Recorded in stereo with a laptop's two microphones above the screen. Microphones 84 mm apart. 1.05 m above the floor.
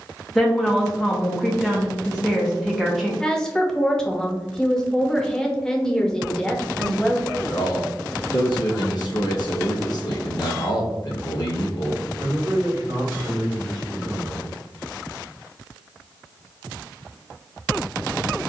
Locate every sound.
0.3 s a woman speaking: 5° left (ahead or behind), 0.6 m
3.2 s a woman speaking: 10° left (ahead or behind), 0.5 m
7.3 s a man speaking: 60° left (ahead or behind), 1.0 m
12.2 s a man speaking: 45° right (ahead or behind), 1.9 m